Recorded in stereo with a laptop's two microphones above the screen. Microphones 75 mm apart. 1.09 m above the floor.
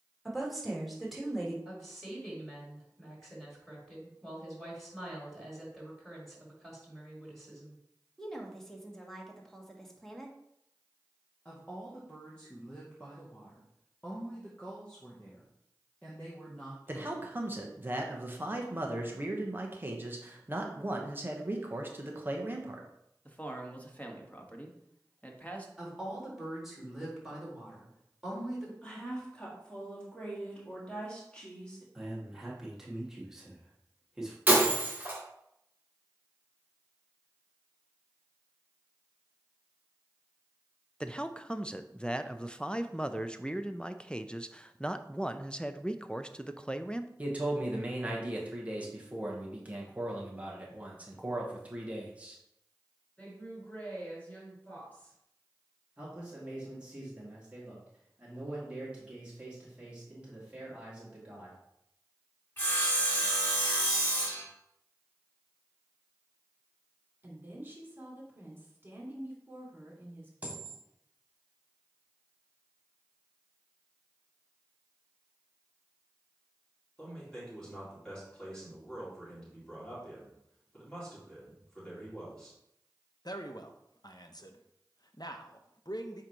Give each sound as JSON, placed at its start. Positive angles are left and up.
{"t": 0.2, "sound": "a woman speaking", "side_deg": 0, "distance_m": 2.5}
{"t": 1.6, "sound": "a woman speaking", "side_deg": 5, "distance_m": 4.0}
{"t": 8.2, "sound": "a woman speaking", "side_deg": 5, "distance_m": 1.5}
{"t": 11.4, "sound": "a woman speaking", "side_deg": 15, "distance_m": 1.0}
{"t": 16.9, "sound": "a man speaking", "side_deg": -30, "distance_m": 0.9}
{"t": 23.2, "sound": "a man speaking", "side_deg": 20, "distance_m": 1.3}
{"t": 25.8, "sound": "a woman speaking", "side_deg": -5, "distance_m": 3.5}
{"t": 28.8, "sound": "a woman speaking", "side_deg": 15, "distance_m": 1.8}
{"t": 31.9, "sound": "a man speaking", "side_deg": -5, "distance_m": 1.3}
{"t": 34.5, "sound": "breaking glass", "side_deg": -20, "distance_m": 3.0}
{"t": 41.0, "sound": "a man speaking", "side_deg": 15, "distance_m": 0.5}
{"t": 47.2, "sound": "a man speaking", "side_deg": -20, "distance_m": 1.2}
{"t": 53.2, "sound": "a woman speaking", "side_deg": 20, "distance_m": 3.5}
{"t": 56.0, "sound": "a man speaking", "side_deg": -15, "distance_m": 2.5}
{"t": 62.6, "sound": "sawing", "side_deg": 25, "distance_m": 1.7}
{"t": 67.2, "sound": "a woman speaking", "side_deg": -25, "distance_m": 2.5}
{"t": 70.4, "sound": "a dropped coin", "side_deg": -20, "distance_m": 2.0}
{"t": 77.0, "sound": "a man speaking", "side_deg": 10, "distance_m": 2.5}
{"t": 83.2, "sound": "a man speaking", "side_deg": 60, "distance_m": 0.8}